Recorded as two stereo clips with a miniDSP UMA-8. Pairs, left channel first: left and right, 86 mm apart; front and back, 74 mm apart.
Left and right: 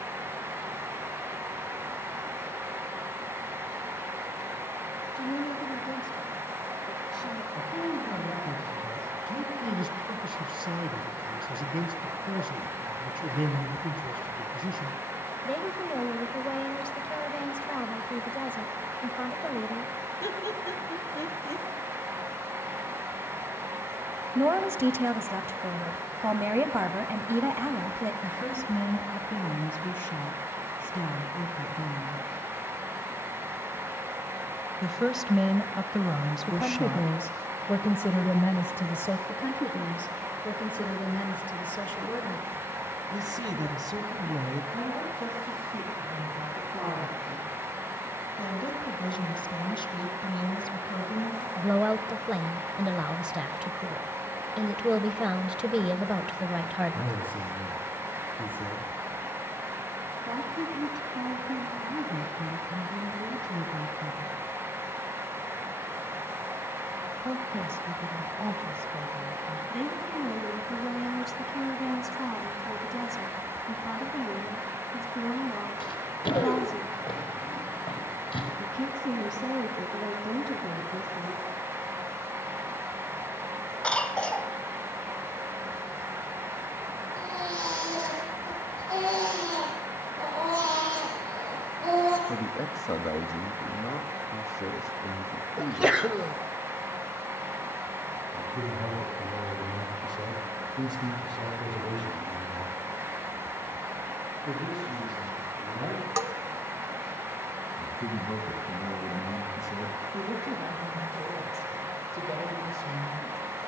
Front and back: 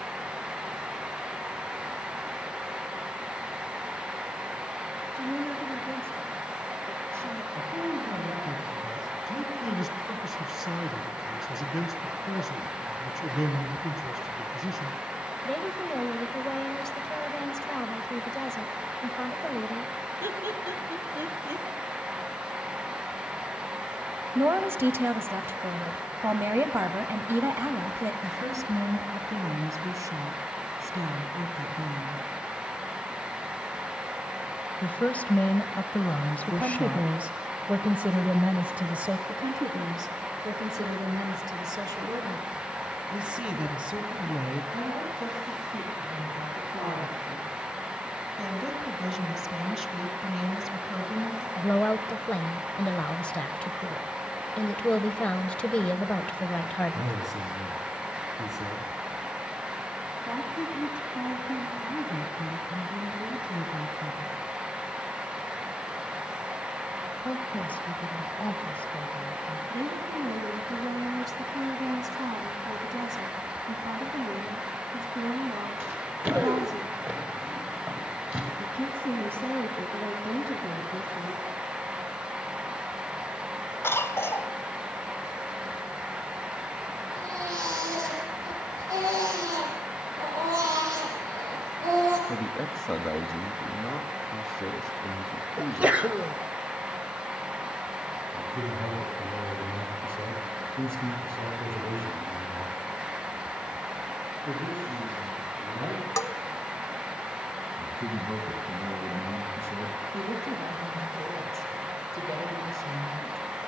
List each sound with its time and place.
5.2 s a woman speaking: 120° left, 3.5 m; by 7.5 s 125° left, 5 m
7.5 s a man speaking: 170° left, 7 m
9.3 s a man speaking: 95° right, 4 m
15.4 s a woman speaking: 60° left, 1.3 m
20.2 s laughter: 135° left, 1.4 m
24.4 s a woman speaking: 140° right, 1.2 m
28.2 s a woman speaking: 150° left, 3 m
34.8 s a woman speaking: 10° right, 1.0 m
36.5 s a woman speaking: 130° left, 1.1 m
39.3 s a woman speaking: 160° left, 4 m
43.1 s a man speaking: 105° right, 2.5 m
44.7 s a woman speaking: 135° right, 9 m
48.4 s a woman speaking: 100° left, 3.5 m
51.6 s a woman speaking: 35° right, 0.9 m
56.9 s a man speaking: 160° left, 3 m
60.3 s a woman speaking: 105° right, 2.5 m
67.2 s a woman speaking: 50° right, 1.5 m
69.7 s a woman speaking: straight behind, 2.5 m
75.8 s running footsteps: 120° left, 7 m; by 78.5 s 110° left, 5 m
78.6 s a woman speaking: 120° right, 3.5 m
83.8 s a cough: 20° left, 1.6 m
87.2 s a baby crying: 140° right, 7.5 m
92.3 s a man speaking: 80° left, 1.3 m
95.6 s a sneeze: 150° right, 0.9 m
98.3 s a man speaking: 120° right, 9 m
104.5 s a man speaking: 115° right, 8.5 m
106.2 s a bell: 40° right, 1.1 m
107.8 s a man speaking: 135° left, 3 m
110.1 s a woman speaking: 135° right, 6.5 m